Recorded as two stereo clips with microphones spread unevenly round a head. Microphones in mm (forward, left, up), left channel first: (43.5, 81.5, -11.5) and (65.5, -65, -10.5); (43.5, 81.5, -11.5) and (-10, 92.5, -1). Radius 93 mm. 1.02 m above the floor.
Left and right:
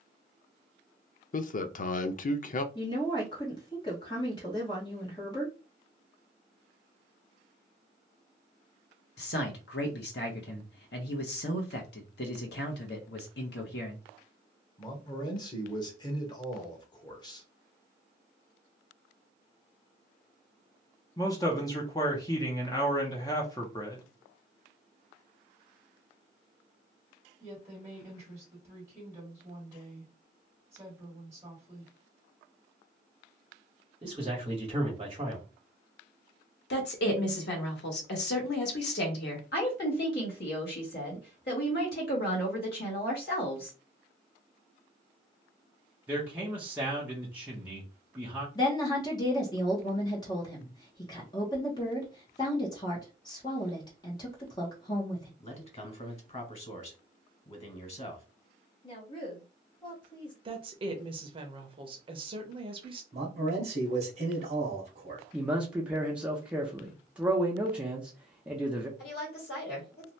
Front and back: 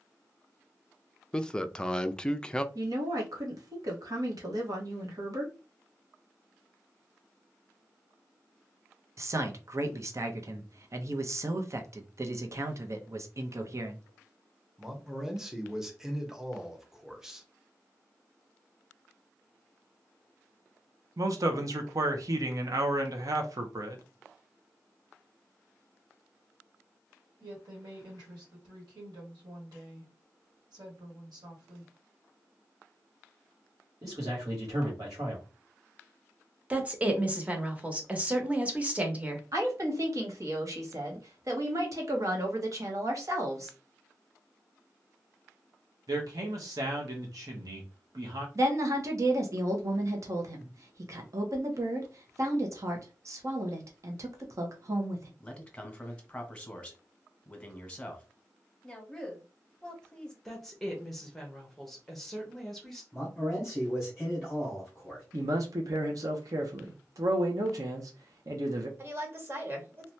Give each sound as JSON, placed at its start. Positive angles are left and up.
{"t": 1.3, "sound": "a man speaking", "azimuth_deg": 65, "distance_m": 0.5}
{"t": 2.8, "sound": "a woman speaking", "azimuth_deg": 165, "distance_m": 1.0}
{"t": 9.2, "sound": "a man speaking", "azimuth_deg": 130, "distance_m": 0.7}
{"t": 14.8, "sound": "a man speaking", "azimuth_deg": 75, "distance_m": 0.9}
{"t": 21.2, "sound": "a man speaking", "azimuth_deg": 165, "distance_m": 0.6}
{"t": 27.4, "sound": "a woman speaking", "azimuth_deg": -155, "distance_m": 1.6}
{"t": 34.0, "sound": "a man speaking", "azimuth_deg": -140, "distance_m": 1.3}
{"t": 36.7, "sound": "a woman speaking", "azimuth_deg": 100, "distance_m": 1.1}
{"t": 39.5, "sound": "a woman speaking", "azimuth_deg": 140, "distance_m": 1.4}
{"t": 46.1, "sound": "a man speaking", "azimuth_deg": -160, "distance_m": 0.8}
{"t": 48.5, "sound": "a woman speaking", "azimuth_deg": 160, "distance_m": 0.8}
{"t": 55.4, "sound": "a man speaking", "azimuth_deg": 55, "distance_m": 1.3}
{"t": 58.8, "sound": "a woman speaking", "azimuth_deg": 50, "distance_m": 1.1}
{"t": 60.5, "sound": "a woman speaking", "azimuth_deg": -80, "distance_m": 0.7}
{"t": 63.1, "sound": "a man speaking", "azimuth_deg": -95, "distance_m": 1.0}
{"t": 65.3, "sound": "a man speaking", "azimuth_deg": -165, "distance_m": 0.5}
{"t": 69.0, "sound": "a woman speaking", "azimuth_deg": 120, "distance_m": 1.5}